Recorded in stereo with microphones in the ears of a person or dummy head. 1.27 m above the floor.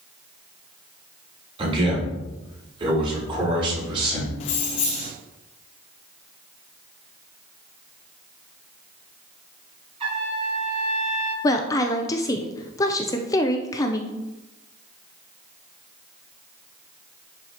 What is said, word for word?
Again, there was a chorus of assent. Well, I like to see it. Blushes are very becoming.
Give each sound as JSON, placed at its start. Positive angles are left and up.
{"t": 1.6, "sound": "a man speaking", "side_deg": -35, "distance_m": 3.5}
{"t": 4.4, "sound": "keys jangling", "side_deg": 40, "distance_m": 0.8}
{"t": 10.0, "sound": "a trumpet", "side_deg": -35, "distance_m": 4.0}
{"t": 11.4, "sound": "a woman speaking", "side_deg": 20, "distance_m": 0.5}